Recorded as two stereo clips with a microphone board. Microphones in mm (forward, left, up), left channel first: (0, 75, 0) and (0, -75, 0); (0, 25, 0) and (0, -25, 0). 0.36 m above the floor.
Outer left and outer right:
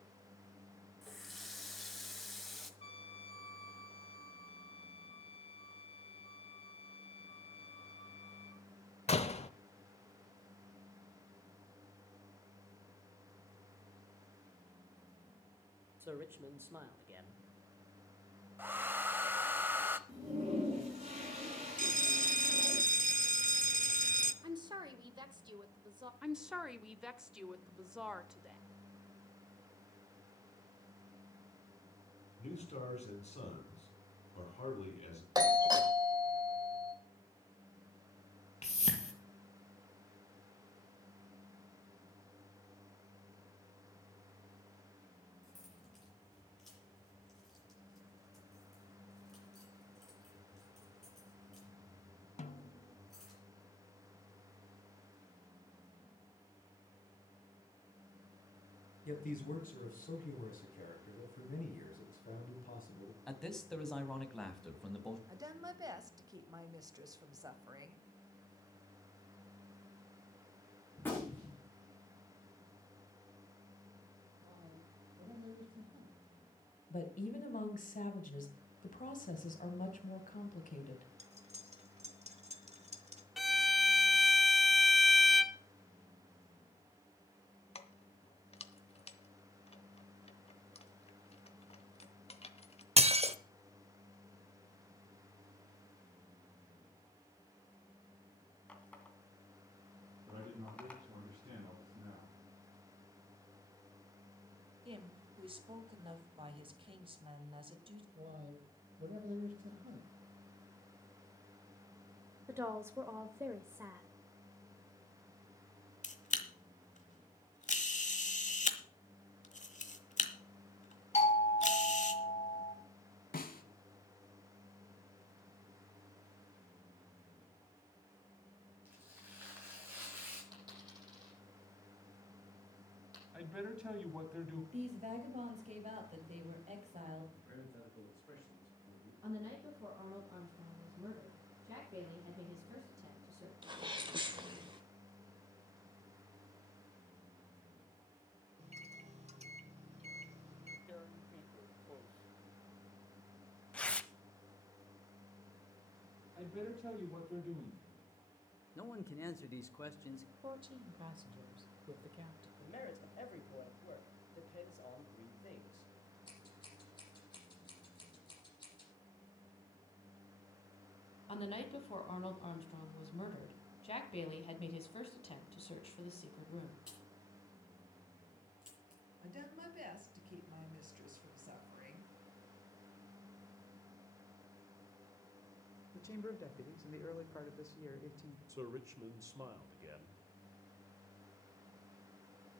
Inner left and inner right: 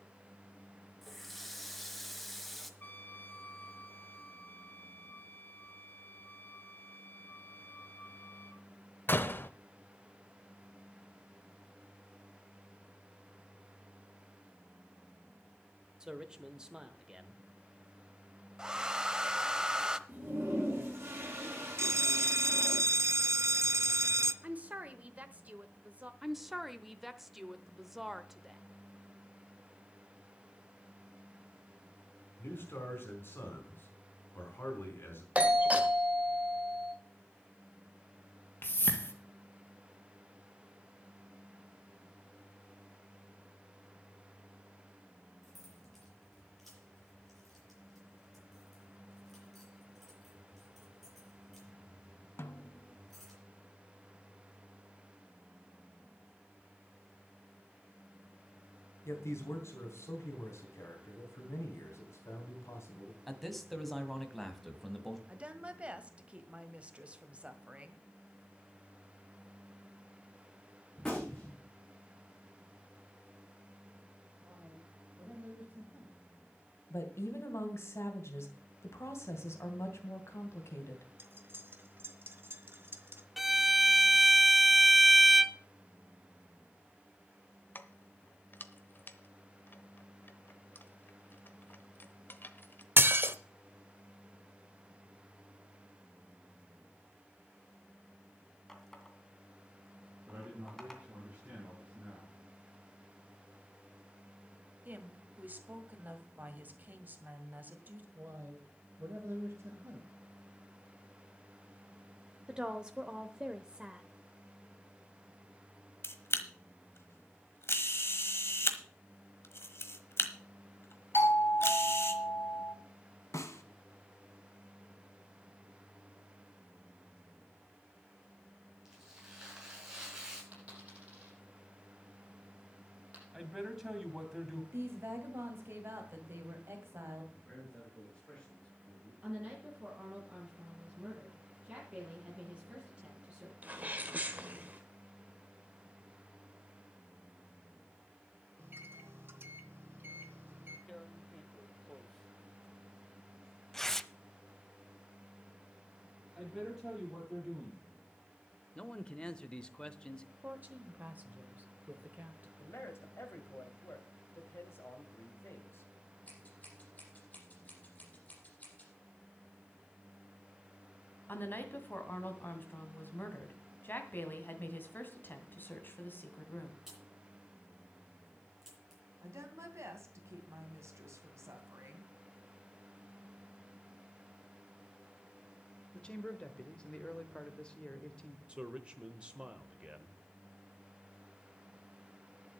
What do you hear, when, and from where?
1.0 s a running tap: centre (ahead or behind), 1.5 m
2.8 s a trumpet: 40° left (ahead or behind), 1.1 m
9.1 s a door slam: 45° left (ahead or behind), 0.7 m
16.0 s a man speaking: 15° right (ahead or behind), 1.2 m
18.6 s a hair dryer: 15° right (ahead or behind), 0.6 m
20.1 s a toilet flushing: 45° right (ahead or behind), 4.5 m
21.8 s a bell: 65° right (ahead or behind), 0.5 m
24.4 s a woman speaking: 30° right (ahead or behind), 1.0 m
26.2 s a woman speaking: 5° right (ahead or behind), 0.8 m
32.4 s a man speaking: 50° left (ahead or behind), 4.5 m
35.4 s a doorbell: 25° right (ahead or behind), 1.4 m
38.6 s a whoosh: 45° left (ahead or behind), 1.9 m
45.4 s keys jangling: centre (ahead or behind), 6 m
52.4 s a snare drum: 50° left (ahead or behind), 0.7 m
59.0 s a man speaking: 65° left (ahead or behind), 3.5 m
63.3 s a man speaking: 5° left (ahead or behind), 2 m
65.3 s a woman speaking: 25° right (ahead or behind), 1.5 m
71.0 s a gunshot: 15° left (ahead or behind), 5.5 m
74.4 s a man speaking: 35° right (ahead or behind), 3 m
76.9 s a woman speaking: 60° left (ahead or behind), 2.5 m
81.2 s cutlery clinking: 45° right (ahead or behind), 1.2 m
83.4 s a violin: centre (ahead or behind), 0.6 m
87.8 s keys jangling: 40° left (ahead or behind), 0.9 m
93.0 s dishes clattering: 45° right (ahead or behind), 0.7 m
98.7 s a running tap: 10° left (ahead or behind), 2.5 m
100.3 s a man speaking: 30° right (ahead or behind), 5 m
104.8 s a woman speaking: 35° right (ahead or behind), 1.9 m
108.2 s a man speaking: 50° right (ahead or behind), 2.0 m
112.5 s a woman speaking: 15° right (ahead or behind), 0.9 m
116.0 s a camera shutter: 55° left (ahead or behind), 1.3 m
121.1 s a doorbell: 45° left (ahead or behind), 3 m
123.3 s a snare drum: 75° left (ahead or behind), 1.1 m
128.8 s tearing paper: 10° right (ahead or behind), 5 m
130.5 s a dropped coin: 30° right (ahead or behind), 6.5 m
133.3 s a man speaking: 5° right (ahead or behind), 3 m
134.7 s a woman speaking: 50° right (ahead or behind), 2.5 m
137.3 s a man speaking: 20° left (ahead or behind), 6 m
139.2 s a woman speaking: 20° right (ahead or behind), 7.5 m
143.6 s a sneeze: 30° right (ahead or behind), 1.4 m
148.6 s a microwave: 45° right (ahead or behind), 0.9 m
150.9 s tearing paper: 10° left (ahead or behind), 0.5 m
156.3 s a man speaking: 5° right (ahead or behind), 7.5 m
158.8 s a man speaking: 20° left (ahead or behind), 0.8 m
160.4 s a woman speaking: 35° right (ahead or behind), 1.1 m
162.6 s a man speaking: 55° left (ahead or behind), 2.5 m
166.3 s scissors: 30° left (ahead or behind), 5.5 m
171.3 s a woman speaking: 45° left (ahead or behind), 2 m
176.9 s a crack: 5° right (ahead or behind), 7.5 m
179.2 s a woman speaking: 65° right (ahead or behind), 2.5 m
185.9 s a man speaking: 20° left (ahead or behind), 1.3 m
188.5 s a man speaking: 20° right (ahead or behind), 1.0 m